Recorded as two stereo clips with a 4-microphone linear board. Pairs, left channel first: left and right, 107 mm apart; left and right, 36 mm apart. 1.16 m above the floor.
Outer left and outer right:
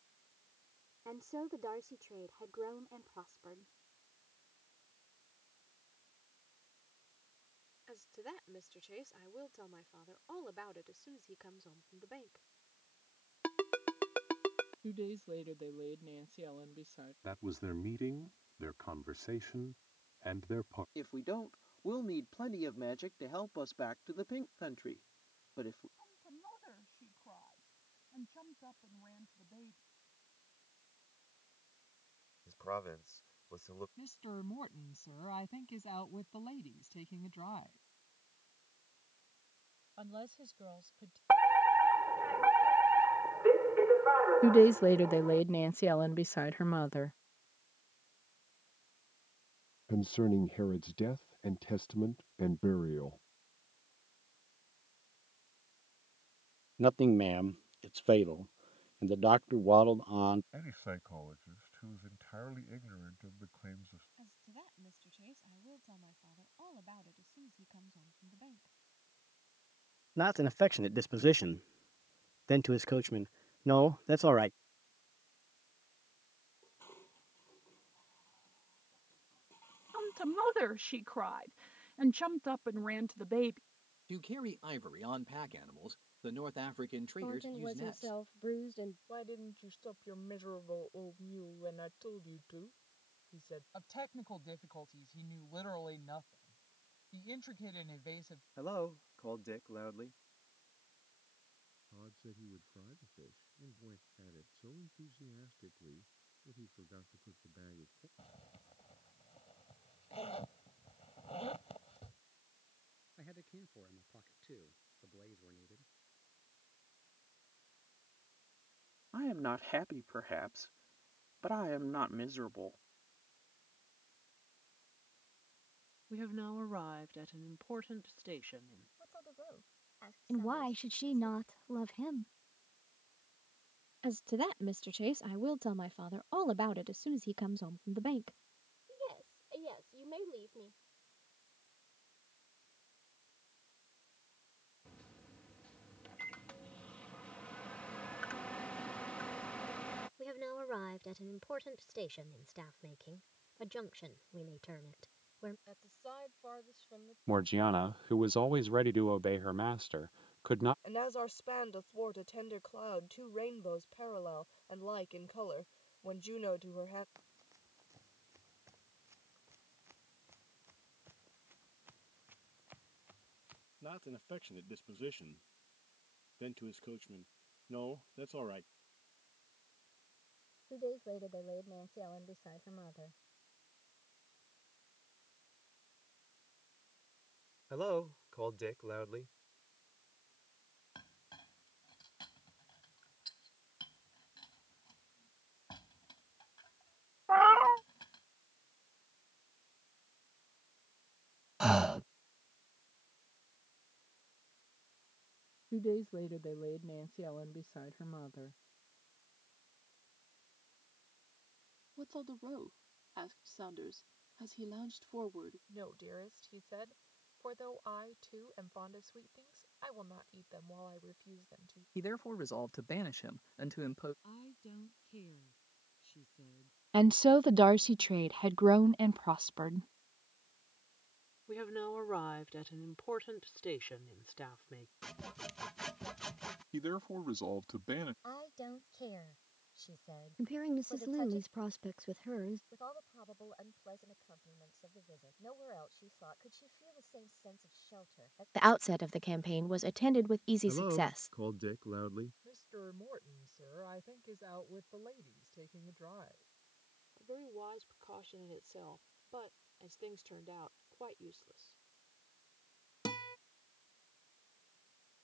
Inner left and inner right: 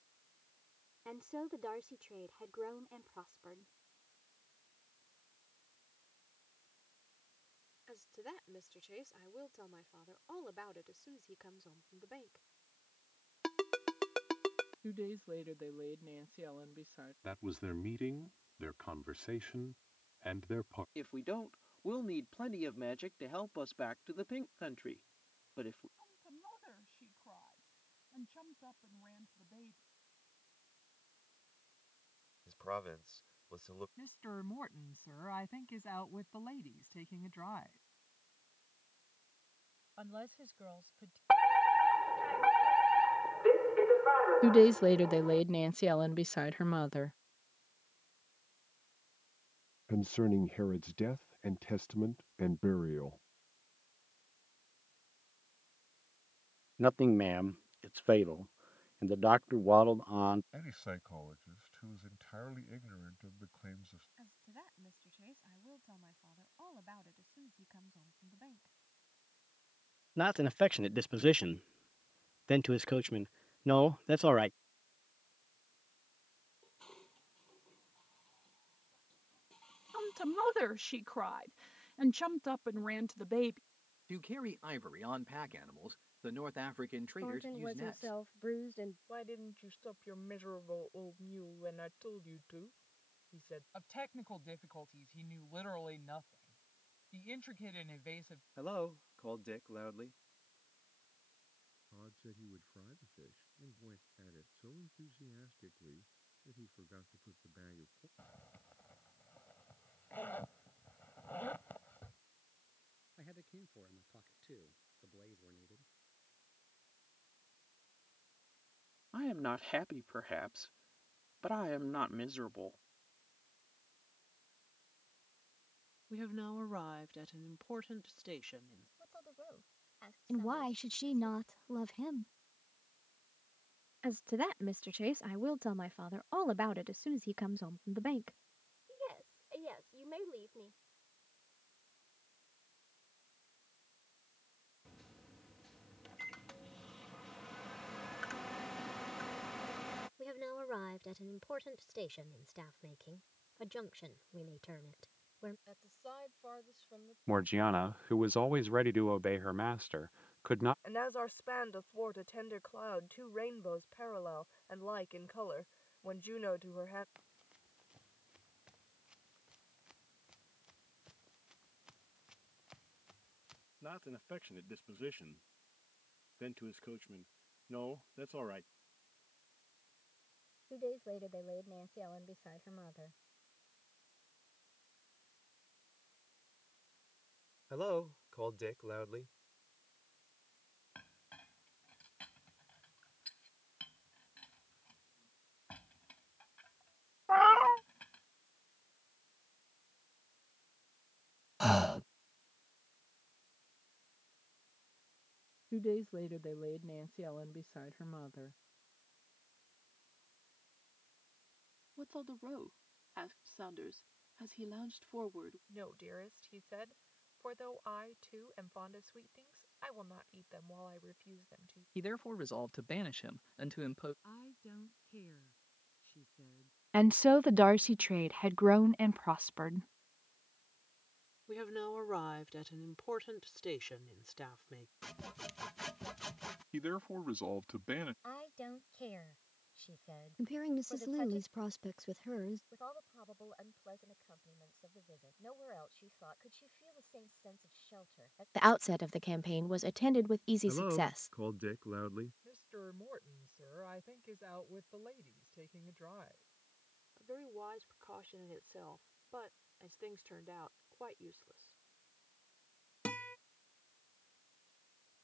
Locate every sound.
1.1 s a woman speaking: 35° right (ahead or behind)
7.9 s a woman speaking: centre (ahead or behind)
13.4 s a ringtone: 15° left (ahead or behind)
14.8 s a woman speaking: 80° right
17.2 s a man speaking: 40° right (ahead or behind)
20.9 s a woman speaking: 40° left (ahead or behind)
26.0 s a woman speaking: 30° left (ahead or behind)
32.5 s a man speaking: 30° left (ahead or behind)
34.0 s a woman speaking: 80° left
40.0 s a woman speaking: 55° right (ahead or behind)
41.3 s a fire alarm: 20° right (ahead or behind)
44.4 s a woman speaking: 20° left (ahead or behind)
49.9 s a man speaking: 55° left (ahead or behind)
56.8 s a man speaking: 75° right (ahead or behind)
60.5 s a man speaking: 20° right (ahead or behind)
64.2 s a woman speaking: 90° right
70.2 s a man speaking: 30° right (ahead or behind)
76.6 s dishes clattering: 20° left (ahead or behind)
79.9 s a woman speaking: 15° right (ahead or behind)
84.1 s a man speaking: 60° right (ahead or behind)
87.2 s a woman speaking: 60° left (ahead or behind)
89.1 s a woman speaking: 50° left (ahead or behind)
93.7 s a woman speaking: 40° left (ahead or behind)
98.6 s a man speaking: 30° left (ahead or behind)
101.9 s a man speaking: 45° right (ahead or behind)
108.2 s a zipper: 80° left
113.2 s a man speaking: 5° left (ahead or behind)
119.1 s a woman speaking: 25° right (ahead or behind)
126.1 s a woman speaking: 20° right (ahead or behind)
129.0 s a woman speaking: 25° left (ahead or behind)
130.3 s a woman speaking: 15° left (ahead or behind)
134.0 s a woman speaking: 60° right (ahead or behind)
138.9 s a woman speaking: 60° right (ahead or behind)
144.8 s a microwave: 15° left (ahead or behind)
150.2 s a woman speaking: 5° left (ahead or behind)
155.7 s a woman speaking: 5° left (ahead or behind)
157.3 s a man speaking: 55° right (ahead or behind)
160.8 s a woman speaking: 80° left
167.2 s running footsteps: 30° right (ahead or behind); by 173.6 s 15° right (ahead or behind)
173.8 s a man speaking: 65° right (ahead or behind)
180.7 s a woman speaking: 40° left (ahead or behind)
187.7 s a man speaking: 5° right (ahead or behind)
190.9 s a clink: 45° left (ahead or behind)
197.3 s a cat meowing: 15° right (ahead or behind)
201.6 s breathing: 5° right (ahead or behind)
205.7 s a woman speaking: 45° left (ahead or behind)
212.0 s a woman speaking: 50° right (ahead or behind)
215.7 s a woman speaking: 45° right (ahead or behind)
221.9 s a man speaking: 30° left (ahead or behind)
224.2 s a woman speaking: 75° left (ahead or behind)
226.9 s a woman speaking: 50° right (ahead or behind)
231.5 s a woman speaking: 15° left (ahead or behind)
235.0 s sawing: 5° left (ahead or behind)
236.7 s a man speaking: 50° right (ahead or behind)
238.2 s a woman speaking: 40° left (ahead or behind)
240.4 s a woman speaking: 10° right (ahead or behind)
242.7 s a woman speaking: 35° left (ahead or behind)
248.6 s a woman speaking: 5° left (ahead or behind)
250.7 s a man speaking: 50° right (ahead or behind)
252.4 s a woman speaking: 40° right (ahead or behind)
257.2 s a woman speaking: 70° right (ahead or behind)
263.1 s a guitar: 45° left (ahead or behind)